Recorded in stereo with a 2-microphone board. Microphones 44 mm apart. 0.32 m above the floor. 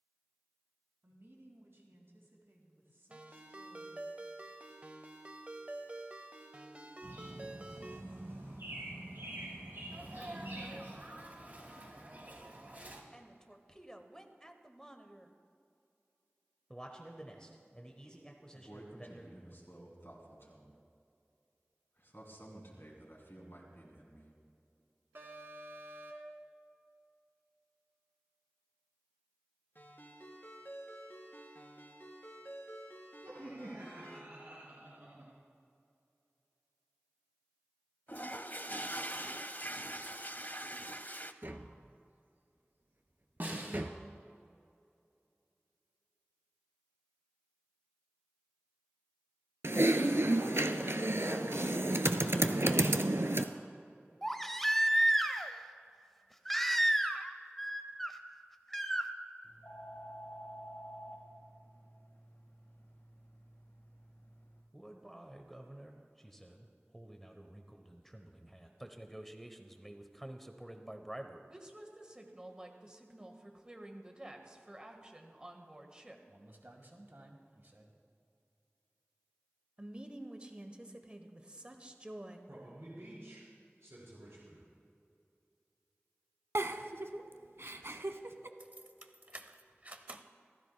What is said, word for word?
A meeting which he anticipated with such joy. Went at the monitor. The watching of the nest and the easy acquisition of the vendor. In a slow, thoughtful tone. I saw someone today that I feel might be an enemy. Goodbye, Governor, she said, holding out a wrinkled and trembling hand. Such negotiations made with cunning supported by bribery. This was the signal like the signal for clearing the decks for action on board ship. One must die sometime, he said. A meeting which he anticipated with such joy. Probably Beach, said Sir Richard.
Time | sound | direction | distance
1.0 | a woman speaking | 60° right (ahead or behind) | 3 m
3.1 | a ringtone | 30° right (ahead or behind) | 0.9 m
7.0 | a bird | 75° right (ahead or behind) | 7 m
9.9 | a sneeze | 40° right (ahead or behind) | 2.5 m
13.1 | a woman speaking | 15° left (ahead or behind) | 1.1 m
16.7 | a man speaking | 20° left (ahead or behind) | 1.2 m
18.5 | a man speaking | 60° left (ahead or behind) | 3 m
25.1 | an alarm | 55° right (ahead or behind) | 2 m
29.8 | a ringtone | 50° left (ahead or behind) | 3.5 m
33.2 | laughter | 65° right (ahead or behind) | 3 m
38.1 | a toilet flushing | 45° left (ahead or behind) | 0.5 m
41.4 | tapping | 45° right (ahead or behind) | 0.9 m
43.4 | a snare drum | 45° right (ahead or behind) | 1.8 m
49.6 | typing on a keyboard | 75° right (ahead or behind) | 0.8 m
54.2 | a baby crying | 5° left (ahead or behind) | 0.8 m
59.4 | a phone ringing | 50° left (ahead or behind) | 3.5 m
64.7 | a man speaking | 10° left (ahead or behind) | 1.1 m
68.8 | a man speaking | 5° left (ahead or behind) | 1.1 m
71.5 | a woman speaking | 15° right (ahead or behind) | 1.5 m
76.3 | a man speaking | 50° right (ahead or behind) | 2 m
79.8 | a woman speaking | 25° right (ahead or behind) | 1.1 m
82.5 | a man speaking | 70° right (ahead or behind) | 6.5 m
86.5 | a giggle | 75° right (ahead or behind) | 0.8 m
88.6 | keys jangling | 35° right (ahead or behind) | 0.7 m